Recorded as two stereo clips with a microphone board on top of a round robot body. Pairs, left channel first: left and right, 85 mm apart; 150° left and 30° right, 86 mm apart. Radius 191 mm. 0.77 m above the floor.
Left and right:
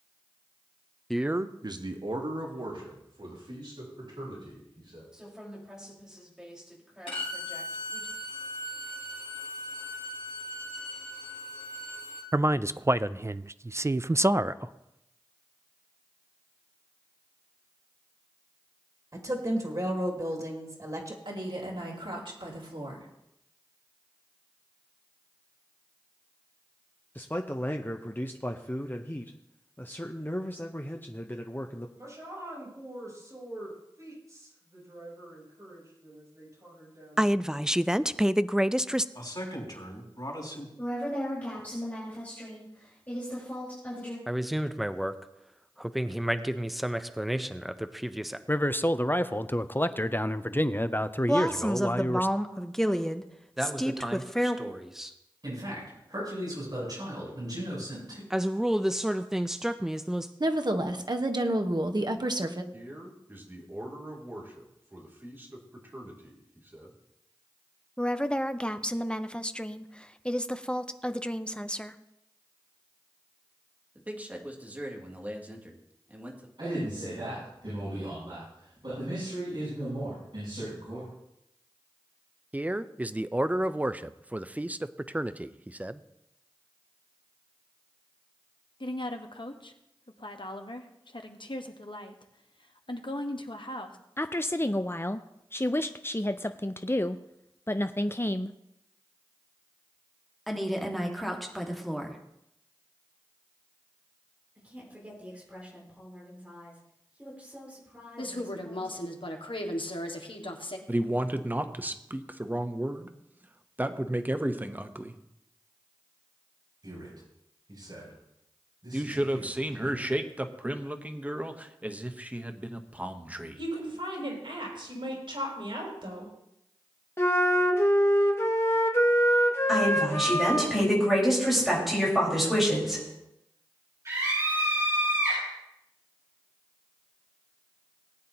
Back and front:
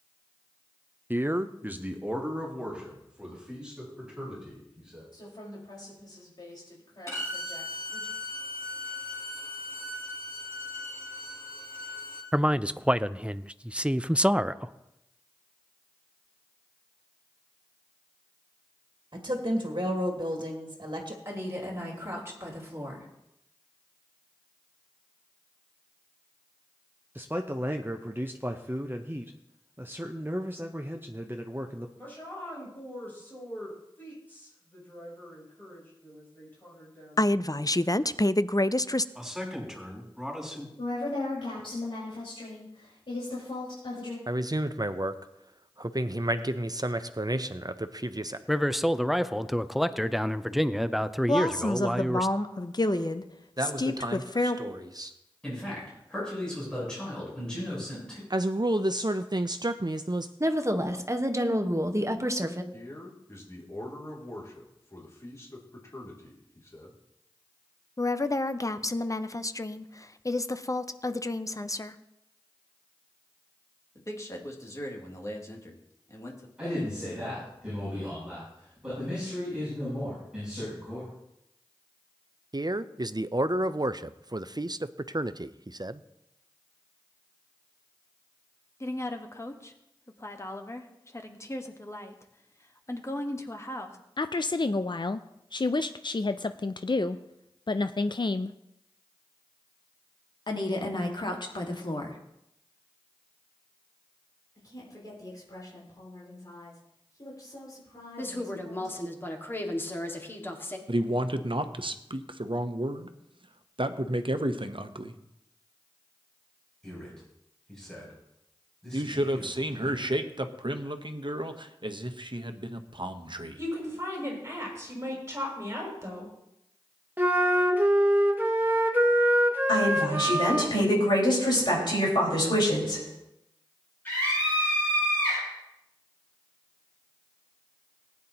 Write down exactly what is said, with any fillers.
Here is the order of worship for the Feast of Paternity, he said. So from the precipice's base did Christ project... Her mind is quite unhinged, you see, from sorrow. I took them to railroad buildings, electric... Anita and I crouched by the floor. Despite the languor produced by food and heat, a certain nervous apprehension had been at work in the... Push on, poor sore feet, the driver encouraged them as they tottered down. I advise you then to pay the greatest res... A second turn brought us in... Wherever there are gaps in the manifest stream, it is the fault of the... I resumed my work, hoping he might give me some explanation of the previous... Rivers sold a rifle to a collector down in Virginia about three years ago while you were... Blossoms of the balm of Gilead, that was the time with for stories. In fact, Hercules was but a child when Juno sent two. As a rule, this sort of thing struck me as the most... Nevertheless, as a general rule, the upper serpent... Here is the order of worship for the Feast of Paternity, he said. Wherever there are gaps in the manifest dream, it is the fault of the dream censor. The big shed was deserted when the lads entered, and went to... I didn't say that, it won't be long left, but the mystery is no more, insert court. Here is the order of worship for the Feast of Paternity, he said. Getting out of a coach, replied Oliver, shedding tears of delight, and going into a house. After sitting a while, she wished she had something to do, but nothing came. Anita and I crouched by the floor. I can't forget the expression in Paul Irving's eyes. He looked so surprised. This Hubert of Mawson is but a craven, sir, as if he doth say... But he wanted not to speak the wrong word. That would make everything ugly. Hear it, he said. This you should have seen her shake the prim-looking girl as if she had been a palm tree. You could find an axe. You might chop me out, though. I advise you then to pay the greatest respect to your father's wishes.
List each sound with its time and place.
1.1 s a man speaking: 10° left, 0.7 m; by 5.0 s 110° right, 6 m
5.1 s a woman speaking: 175° right, 4.5 m
7.1 s a violin: 95° left, 2 m
12.3 s a man speaking: 95° right, 0.5 m
19.1 s a woman speaking: 50° right, 2 m
21.2 s a woman speaking: 90° right, 3.5 m
27.1 s a man speaking: 30° left, 0.8 m
32.0 s a woman speaking: 140° right, 8 m
37.2 s a woman speaking: 170° right, 0.5 m
39.1 s a man speaking: 55° left, 3.5 m
40.8 s a woman speaking: 160° left, 4.5 m
44.3 s a man speaking: straight ahead, 0.7 m
48.5 s a man speaking: 55° left, 0.7 m
51.3 s a woman speaking: 175° left, 0.8 m
53.6 s a man speaking: 5° right, 1.4 m
55.4 s a man speaking: 130° right, 8.5 m
58.3 s a woman speaking: 5° right, 0.6 m
60.4 s a woman speaking: 80° right, 1.3 m
62.7 s a man speaking: 155° right, 2.5 m
68.0 s a woman speaking: 160° left, 0.8 m
74.0 s a man speaking: 160° right, 2.5 m
76.6 s a man speaking: 110° right, 8 m
82.5 s a man speaking: 25° right, 0.7 m
88.8 s a woman speaking: 95° left, 1.4 m
94.2 s a woman speaking: 145° left, 0.6 m
100.5 s a woman speaking: straight behind, 1.8 m
104.5 s a woman speaking: 165° right, 5.5 m
108.2 s a woman speaking: 85° left, 1.9 m
110.9 s a man speaking: 20° right, 0.9 m
116.8 s a man speaking: 125° right, 7.5 m
118.9 s a man speaking: 20° right, 1.1 m
123.6 s a woman speaking: 90° right, 6 m
127.2 s a flute: 35° left, 1.3 m
129.7 s a woman speaking: straight behind, 4.5 m
134.1 s a scream: 140° right, 5.5 m